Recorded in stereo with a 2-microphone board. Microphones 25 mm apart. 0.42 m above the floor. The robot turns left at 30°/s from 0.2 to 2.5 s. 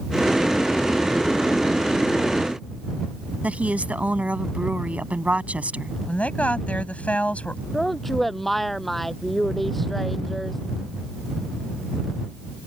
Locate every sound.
3.4 s a woman speaking: 70° right (ahead or behind)
6.1 s a woman speaking: 65° left (ahead or behind)
7.7 s a woman speaking: 5° left (ahead or behind)